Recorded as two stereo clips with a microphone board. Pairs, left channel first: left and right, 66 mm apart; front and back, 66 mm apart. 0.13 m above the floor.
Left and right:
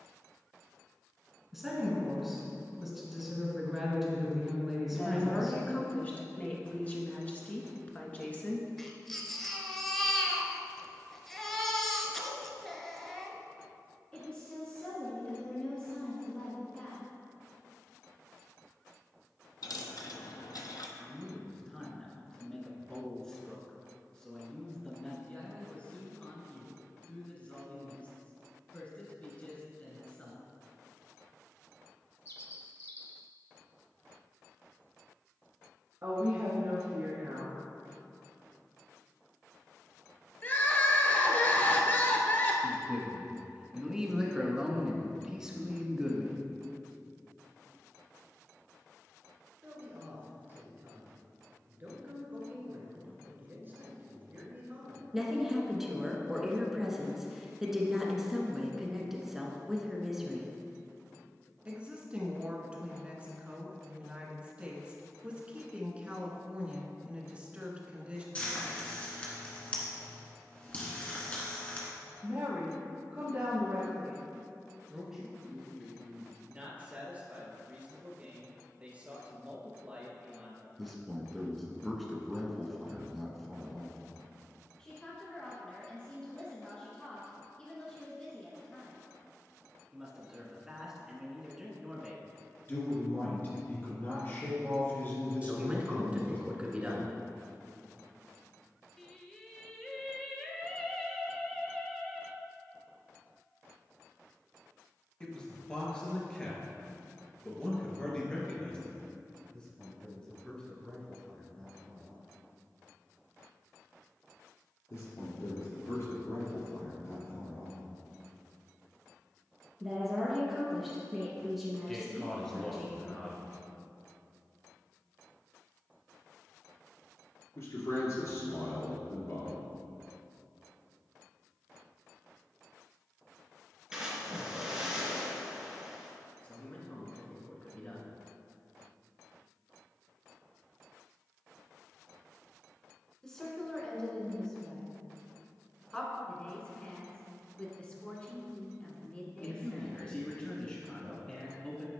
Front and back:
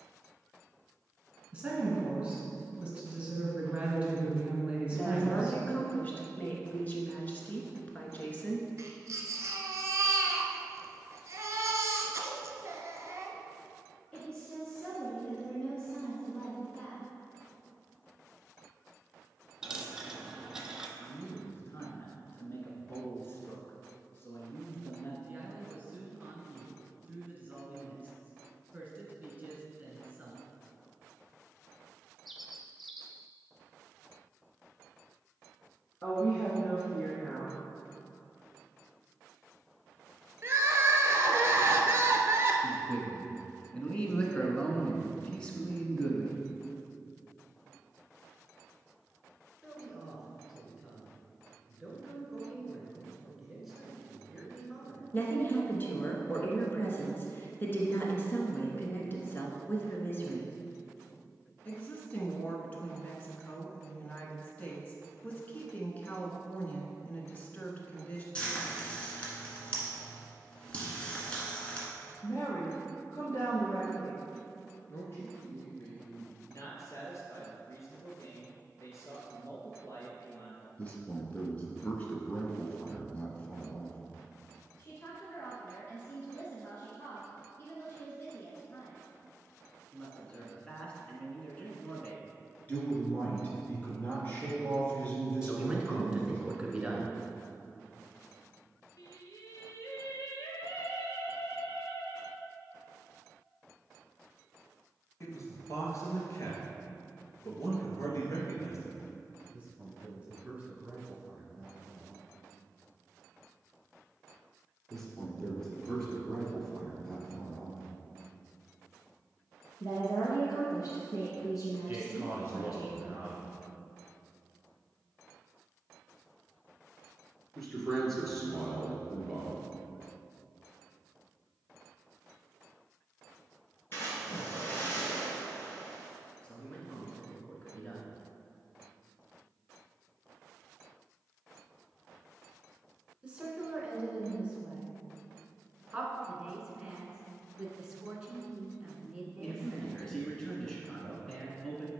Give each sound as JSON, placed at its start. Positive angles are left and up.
{"t": 1.5, "sound": "a woman speaking", "azimuth_deg": -170, "distance_m": 1.7}
{"t": 4.9, "sound": "a woman speaking", "azimuth_deg": 45, "distance_m": 1.2}
{"t": 8.8, "sound": "a baby crying", "azimuth_deg": 170, "distance_m": 1.0}
{"t": 14.1, "sound": "a woman speaking", "azimuth_deg": 45, "distance_m": 1.8}
{"t": 19.6, "sound": "a dropped coin", "azimuth_deg": 100, "distance_m": 0.7}
{"t": 21.0, "sound": "a man speaking", "azimuth_deg": 20, "distance_m": 1.5}
{"t": 25.2, "sound": "a man speaking", "azimuth_deg": 135, "distance_m": 1.9}
{"t": 32.2, "sound": "a bird", "azimuth_deg": 95, "distance_m": 0.7}
{"t": 36.0, "sound": "a woman speaking", "azimuth_deg": -50, "distance_m": 1.7}
{"t": 40.4, "sound": "crying", "azimuth_deg": 140, "distance_m": 0.8}
{"t": 42.6, "sound": "a man speaking", "azimuth_deg": -30, "distance_m": 1.1}
{"t": 49.6, "sound": "a man speaking", "azimuth_deg": -100, "distance_m": 1.8}
{"t": 55.1, "sound": "a woman speaking", "azimuth_deg": -10, "distance_m": 1.2}
{"t": 61.6, "sound": "a woman speaking", "azimuth_deg": -40, "distance_m": 1.2}
{"t": 68.3, "sound": "frying", "azimuth_deg": 50, "distance_m": 1.8}
{"t": 72.2, "sound": "a woman speaking", "azimuth_deg": -30, "distance_m": 1.9}
{"t": 74.9, "sound": "a man speaking", "azimuth_deg": -15, "distance_m": 1.9}
{"t": 76.5, "sound": "a man speaking", "azimuth_deg": -25, "distance_m": 1.9}
{"t": 80.8, "sound": "a man speaking", "azimuth_deg": 5, "distance_m": 1.1}
{"t": 84.8, "sound": "a woman speaking", "azimuth_deg": 25, "distance_m": 1.4}
{"t": 89.9, "sound": "a man speaking", "azimuth_deg": -25, "distance_m": 1.4}
{"t": 92.7, "sound": "a man speaking", "azimuth_deg": 50, "distance_m": 2.0}
{"t": 95.4, "sound": "a man speaking", "azimuth_deg": -120, "distance_m": 1.2}
{"t": 99.0, "sound": "singing", "azimuth_deg": 10, "distance_m": 0.9}
{"t": 105.2, "sound": "a man speaking", "azimuth_deg": 15, "distance_m": 1.8}
{"t": 109.5, "sound": "a man speaking", "azimuth_deg": 145, "distance_m": 1.6}
{"t": 114.9, "sound": "a man speaking", "azimuth_deg": 80, "distance_m": 2.0}
{"t": 119.8, "sound": "a woman speaking", "azimuth_deg": -5, "distance_m": 1.8}
{"t": 121.9, "sound": "a man speaking", "azimuth_deg": 155, "distance_m": 1.4}
{"t": 127.5, "sound": "a man speaking", "azimuth_deg": 85, "distance_m": 2.0}
{"t": 133.9, "sound": "a splash", "azimuth_deg": -20, "distance_m": 2.0}
{"t": 136.4, "sound": "a man speaking", "azimuth_deg": 50, "distance_m": 1.6}
{"t": 143.2, "sound": "a woman speaking", "azimuth_deg": 150, "distance_m": 1.3}
{"t": 146.3, "sound": "a woman speaking", "azimuth_deg": 125, "distance_m": 1.3}
{"t": 149.4, "sound": "a man speaking", "azimuth_deg": 50, "distance_m": 1.1}